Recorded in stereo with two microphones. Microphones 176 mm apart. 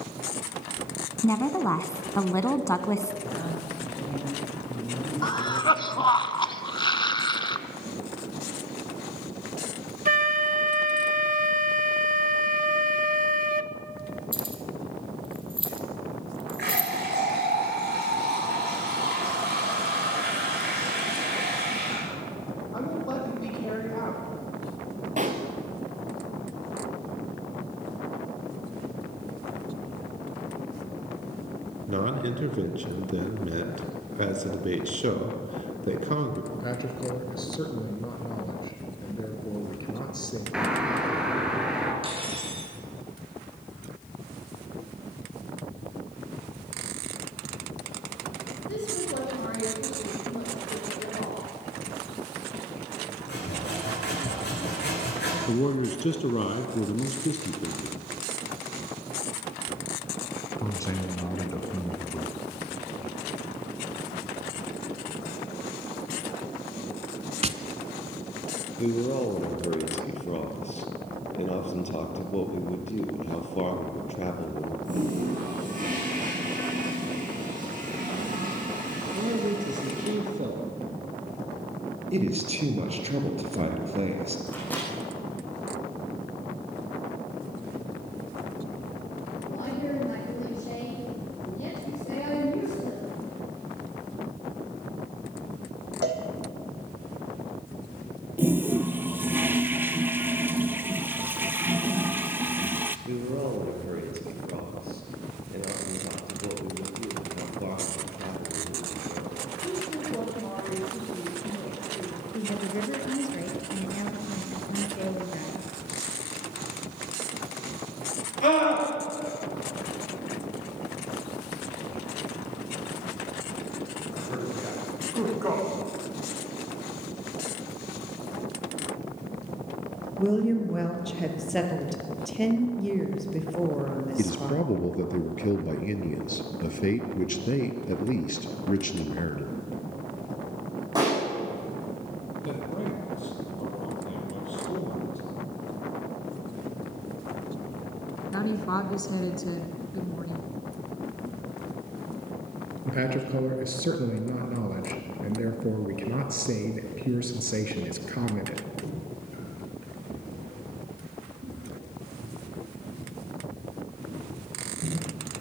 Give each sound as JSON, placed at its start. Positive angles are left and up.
{"t": 1.2, "sound": "a woman speaking", "side_deg": 15, "distance_m": 1.2}
{"t": 3.2, "sound": "a man speaking", "side_deg": 20, "distance_m": 9.5}
{"t": 5.2, "sound": "a cough", "side_deg": 25, "distance_m": 1.1}
{"t": 10.1, "sound": "a flute", "side_deg": -50, "distance_m": 0.8}
{"t": 14.3, "sound": "keys jangling", "side_deg": -30, "distance_m": 3.0}
{"t": 16.6, "sound": "a running tap", "side_deg": -75, "distance_m": 10.0}
{"t": 22.7, "sound": "a woman speaking", "side_deg": 25, "distance_m": 7.0}
{"t": 25.2, "sound": "a pop", "side_deg": -45, "distance_m": 2.5}
{"t": 31.9, "sound": "a man speaking", "side_deg": -45, "distance_m": 2.0}
{"t": 36.5, "sound": "a man speaking", "side_deg": 25, "distance_m": 3.0}
{"t": 40.5, "sound": "a doorbell", "side_deg": -5, "distance_m": 4.0}
{"t": 42.0, "sound": "cutlery clinking", "side_deg": -30, "distance_m": 6.0}
{"t": 48.7, "sound": "a woman speaking", "side_deg": 80, "distance_m": 7.0}
{"t": 53.3, "sound": "sawing", "side_deg": 75, "distance_m": 9.5}
{"t": 55.5, "sound": "a man speaking", "side_deg": 40, "distance_m": 1.3}
{"t": 60.6, "sound": "a man speaking", "side_deg": 20, "distance_m": 1.4}
{"t": 67.4, "sound": "tapping", "side_deg": -35, "distance_m": 0.9}
{"t": 68.8, "sound": "a man speaking", "side_deg": 40, "distance_m": 2.5}
{"t": 74.8, "sound": "a toilet flushing", "side_deg": -45, "distance_m": 9.0}
{"t": 79.1, "sound": "a man speaking", "side_deg": -45, "distance_m": 2.5}
{"t": 82.1, "sound": "a man speaking", "side_deg": -35, "distance_m": 3.0}
{"t": 84.5, "sound": "a microwave", "side_deg": 10, "distance_m": 7.0}
{"t": 89.4, "sound": "a woman speaking", "side_deg": 45, "distance_m": 5.5}
{"t": 96.0, "sound": "a cowbell", "side_deg": -80, "distance_m": 2.5}
{"t": 98.4, "sound": "a toilet flushing", "side_deg": -10, "distance_m": 0.8}
{"t": 103.1, "sound": "a man speaking", "side_deg": -65, "distance_m": 4.0}
{"t": 109.6, "sound": "a woman speaking", "side_deg": 20, "distance_m": 4.0}
{"t": 112.3, "sound": "a woman speaking", "side_deg": 45, "distance_m": 2.5}
{"t": 118.4, "sound": "a scream", "side_deg": 50, "distance_m": 9.5}
{"t": 124.2, "sound": "a man speaking", "side_deg": -15, "distance_m": 8.5}
{"t": 130.2, "sound": "a woman speaking", "side_deg": 0, "distance_m": 4.0}
{"t": 134.2, "sound": "a man speaking", "side_deg": 50, "distance_m": 1.8}
{"t": 140.9, "sound": "a pop", "side_deg": -20, "distance_m": 9.0}
{"t": 142.4, "sound": "a man speaking", "side_deg": 40, "distance_m": 4.5}
{"t": 148.3, "sound": "a woman speaking", "side_deg": 20, "distance_m": 1.2}
{"t": 152.8, "sound": "a man speaking", "side_deg": -55, "distance_m": 2.0}
{"t": 158.7, "sound": "footsteps", "side_deg": -50, "distance_m": 9.0}